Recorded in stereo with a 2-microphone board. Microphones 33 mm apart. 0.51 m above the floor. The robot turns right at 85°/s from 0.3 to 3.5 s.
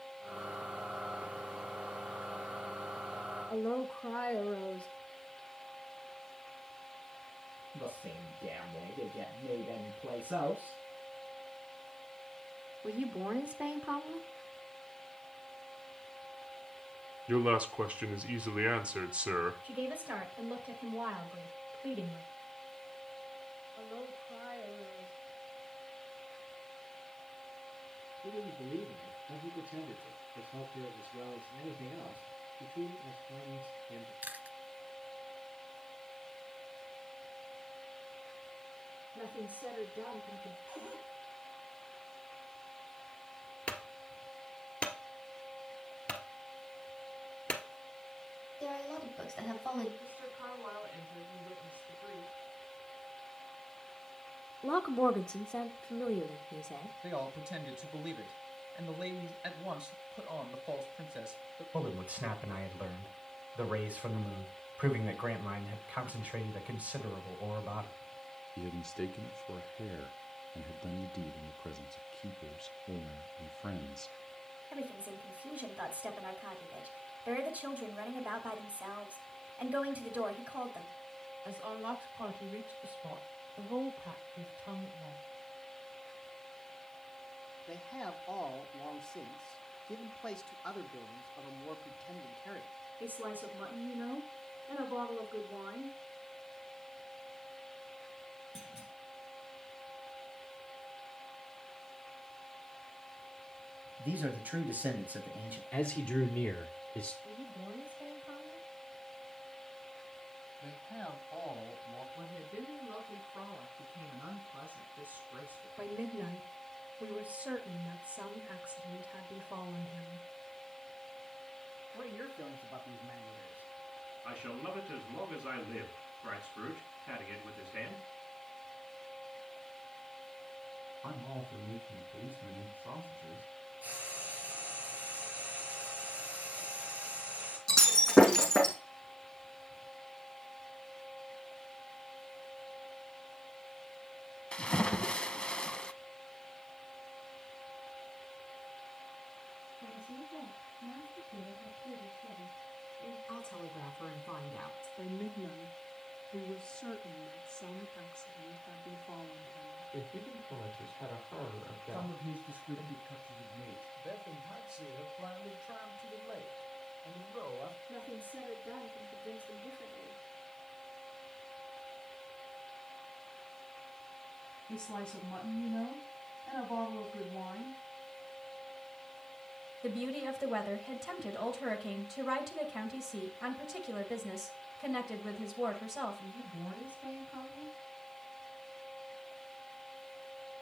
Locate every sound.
3.5 s a woman speaking: 40° left (ahead or behind), 1.0 m
7.7 s a man speaking: 55° right (ahead or behind), 5.5 m
12.8 s a woman speaking: 45° right (ahead or behind), 1.0 m
17.3 s a man speaking: 40° right (ahead or behind), 0.9 m
19.6 s a woman speaking: 60° right (ahead or behind), 2 m
23.8 s a woman speaking: 30° right (ahead or behind), 2 m
28.2 s a man speaking: 40° right (ahead or behind), 7 m
34.2 s chewing: 70° right (ahead or behind), 0.9 m
39.1 s a woman speaking: 50° right (ahead or behind), 6 m
40.7 s a cupboard door: 50° right (ahead or behind), 6 m
43.7 s a clunk: 35° left (ahead or behind), 1.4 m
48.6 s a woman speaking: 15° left (ahead or behind), 4 m
50.0 s a woman speaking: 70° right (ahead or behind), 3 m
54.6 s a woman speaking: 25° left (ahead or behind), 0.9 m
57.0 s a man speaking: 30° right (ahead or behind), 1.8 m
61.7 s a man speaking: 50° right (ahead or behind), 2 m
68.6 s a man speaking: 15° left (ahead or behind), 0.7 m
74.7 s a woman speaking: 55° right (ahead or behind), 2 m
81.5 s a woman speaking: 55° right (ahead or behind), 2 m
87.7 s a man speaking: 20° left (ahead or behind), 1.0 m
93.0 s a woman speaking: 80° right, 5 m
98.5 s a clunk: 15° right (ahead or behind), 4 m
104.0 s a man speaking: 60° right (ahead or behind), 2.5 m
105.7 s a man speaking: 30° left (ahead or behind), 1.3 m
107.2 s a woman speaking: 50° right (ahead or behind), 3 m
110.6 s a man speaking: 20° left (ahead or behind), 3.5 m
112.2 s a woman speaking: 65° right (ahead or behind), 4.5 m
115.8 s a woman speaking: 50° right (ahead or behind), 1.5 m
121.9 s a man speaking: 75° right (ahead or behind), 2.5 m
124.2 s a man speaking: 25° right (ahead or behind), 5.5 m
131.0 s a man speaking: 75° right (ahead or behind), 5.5 m
133.8 s frying: 60° right (ahead or behind), 7 m
137.7 s breaking glass: 20° left (ahead or behind), 4.5 m
144.5 s a splash: 35° left (ahead or behind), 0.5 m
149.8 s a woman speaking: 30° right (ahead or behind), 4 m
153.3 s a woman speaking: 30° left (ahead or behind), 2.5 m
155.0 s a woman speaking: 25° left (ahead or behind), 1.2 m
159.9 s a man speaking: 15° left (ahead or behind), 1.8 m
161.9 s a man speaking: 60° right (ahead or behind), 2.5 m
164.0 s a man speaking: 25° right (ahead or behind), 2.0 m
167.9 s a woman speaking: 75° right (ahead or behind), 6.5 m
174.7 s a woman speaking: 20° left (ahead or behind), 3 m
179.8 s a woman speaking: 5° right (ahead or behind), 2 m
186.2 s a woman speaking: 40° right (ahead or behind), 4 m